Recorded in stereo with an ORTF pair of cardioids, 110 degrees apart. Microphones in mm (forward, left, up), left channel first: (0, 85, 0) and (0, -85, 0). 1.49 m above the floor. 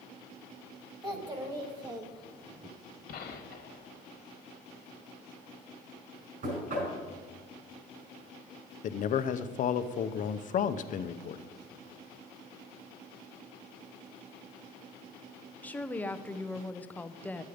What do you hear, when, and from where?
1.0 s a child speaking: 25° right, 2 m
3.1 s a gunshot: 60° left, 1.4 m
6.4 s knocking: 60° right, 5 m
8.8 s a man speaking: 50° left, 0.7 m
15.6 s a woman speaking: 10° left, 0.7 m